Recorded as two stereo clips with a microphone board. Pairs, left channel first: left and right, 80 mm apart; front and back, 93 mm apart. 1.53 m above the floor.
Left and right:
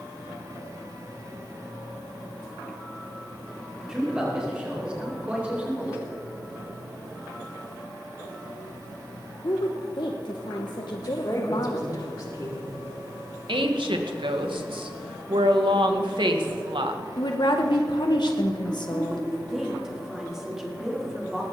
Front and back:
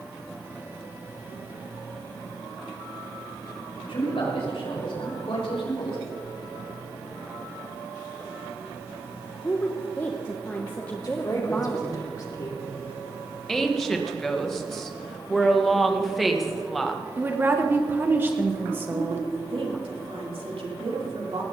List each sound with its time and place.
3.8 s a man speaking: 10° right, 7 m; by 6.1 s 20° right, 5.5 m
9.4 s a woman speaking: 75° left, 1.2 m
11.0 s a woman speaking: 50° left, 3.5 m
13.5 s a woman speaking: 90° right, 1.8 m
17.2 s a woman speaking: 115° left, 1.4 m
18.9 s a woman speaking: 175° right, 3.5 m